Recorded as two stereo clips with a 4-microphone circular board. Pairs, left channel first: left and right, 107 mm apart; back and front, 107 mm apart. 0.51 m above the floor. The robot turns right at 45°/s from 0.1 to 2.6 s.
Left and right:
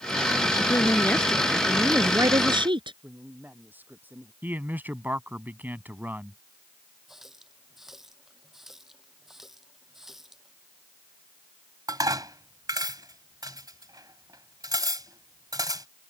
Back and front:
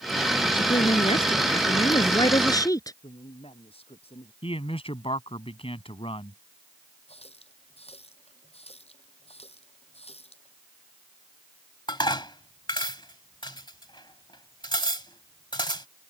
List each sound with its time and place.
0.5 s a woman speaking: 140° left; by 2.9 s 125° right
3.0 s a man speaking: 160° right
4.4 s a man speaking: 160° right
7.1 s a running tap: 175° right
11.9 s dishes clattering: 140° right